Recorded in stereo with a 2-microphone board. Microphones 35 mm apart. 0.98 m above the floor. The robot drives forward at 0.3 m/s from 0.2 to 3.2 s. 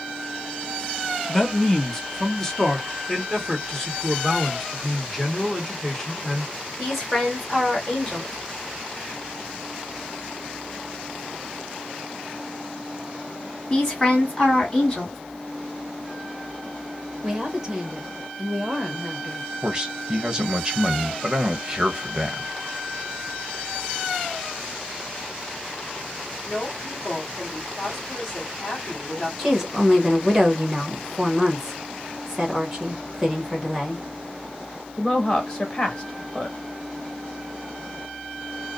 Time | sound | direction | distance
1.3 | a man speaking | 15° left (ahead or behind) | 0.6 m
6.8 | a woman speaking | 5° left (ahead or behind) | 1.5 m
13.7 | a woman speaking | 15° left (ahead or behind) | 1.9 m
17.2 | a woman speaking | 15° right (ahead or behind) | 1.0 m
19.6 | a man speaking | 20° right (ahead or behind) | 0.6 m
26.4 | a woman speaking | 5° left (ahead or behind) | 1.7 m
29.4 | a woman speaking | 10° right (ahead or behind) | 1.1 m
35.0 | a woman speaking | 25° left (ahead or behind) | 0.9 m